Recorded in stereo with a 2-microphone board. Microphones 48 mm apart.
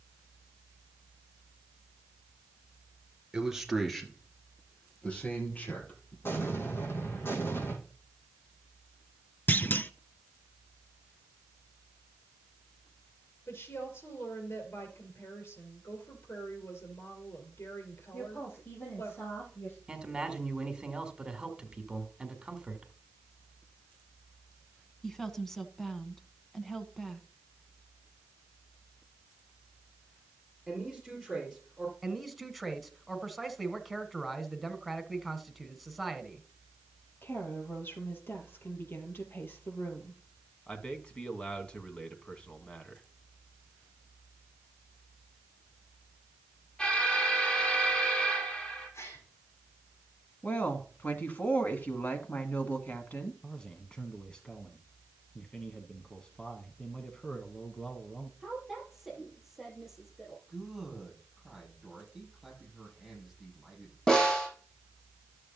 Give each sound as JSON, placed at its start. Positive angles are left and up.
{"t": 3.3, "sound": "a man speaking", "side_deg": -15, "distance_m": 2.5}
{"t": 6.2, "sound": "an explosion", "side_deg": 55, "distance_m": 3.5}
{"t": 9.5, "sound": "a clunk", "side_deg": 40, "distance_m": 0.5}
{"t": 13.5, "sound": "a woman speaking", "side_deg": 70, "distance_m": 3.5}
{"t": 18.1, "sound": "a woman speaking", "side_deg": 45, "distance_m": 6.0}
{"t": 19.9, "sound": "a man speaking", "side_deg": -20, "distance_m": 1.7}
{"t": 25.0, "sound": "a woman speaking", "side_deg": 5, "distance_m": 1.2}
{"t": 30.7, "sound": "a man speaking", "side_deg": 5, "distance_m": 4.5}
{"t": 32.0, "sound": "a man speaking", "side_deg": -5, "distance_m": 1.2}
{"t": 37.2, "sound": "a woman speaking", "side_deg": 50, "distance_m": 3.5}
{"t": 40.7, "sound": "a man speaking", "side_deg": 20, "distance_m": 1.4}
{"t": 46.8, "sound": "an alarm", "side_deg": 20, "distance_m": 3.5}
{"t": 48.9, "sound": "a gasp", "side_deg": 80, "distance_m": 5.0}
{"t": 50.4, "sound": "a woman speaking", "side_deg": 40, "distance_m": 1.6}
{"t": 53.4, "sound": "a man speaking", "side_deg": 15, "distance_m": 1.1}
{"t": 58.4, "sound": "a woman speaking", "side_deg": -5, "distance_m": 8.5}
{"t": 60.5, "sound": "a man speaking", "side_deg": 0, "distance_m": 6.5}
{"t": 64.1, "sound": "a snare drum", "side_deg": 15, "distance_m": 4.0}